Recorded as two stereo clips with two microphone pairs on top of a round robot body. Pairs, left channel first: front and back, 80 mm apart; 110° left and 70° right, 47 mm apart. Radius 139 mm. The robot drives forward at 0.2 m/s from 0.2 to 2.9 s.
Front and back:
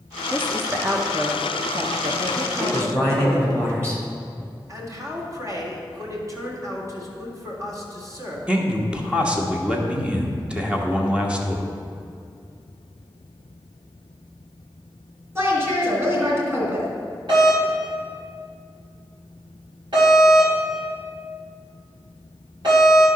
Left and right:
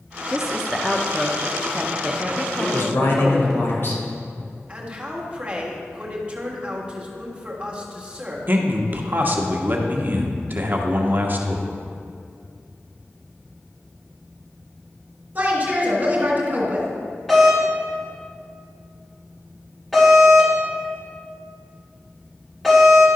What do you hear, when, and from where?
0.3 s a woman speaking: 125° right, 0.9 m; by 3.6 s 160° right, 1.1 m
2.6 s a man speaking: 120° left, 2.5 m; by 4.0 s 125° left, 2.5 m
4.7 s a man speaking: 130° right, 1.7 m
8.5 s a man speaking: 95° right, 1.2 m
15.3 s a woman speaking: 120° right, 2.5 m
17.3 s a doorbell: 165° right, 2.5 m